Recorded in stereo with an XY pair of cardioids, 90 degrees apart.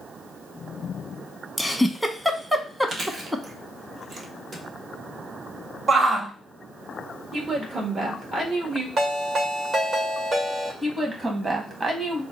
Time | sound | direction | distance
1.6 | a giggle | 10° right | 0.9 m
2.9 | chewing | 55° right | 0.9 m
4.5 | a drawer | 60° right | 1.6 m
5.9 | a shout | 40° right | 1.5 m
7.3 | a woman speaking | 55° right | 1.6 m
9.0 | a ringtone | 55° right | 2 m
10.8 | a woman speaking | 35° right | 1.8 m